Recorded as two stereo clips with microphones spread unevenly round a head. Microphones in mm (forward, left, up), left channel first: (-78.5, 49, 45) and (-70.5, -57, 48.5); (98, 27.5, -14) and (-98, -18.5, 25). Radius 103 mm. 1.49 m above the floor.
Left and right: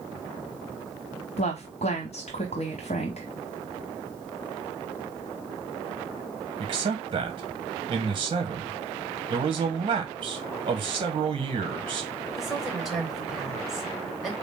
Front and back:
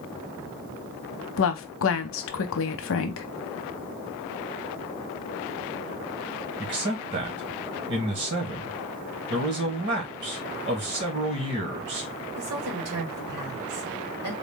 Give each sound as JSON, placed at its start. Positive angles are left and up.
{"t": 1.4, "sound": "a woman speaking", "azimuth_deg": 40, "distance_m": 0.7}
{"t": 6.6, "sound": "a man speaking", "azimuth_deg": -130, "distance_m": 1.3}
{"t": 12.4, "sound": "a woman speaking", "azimuth_deg": -175, "distance_m": 1.7}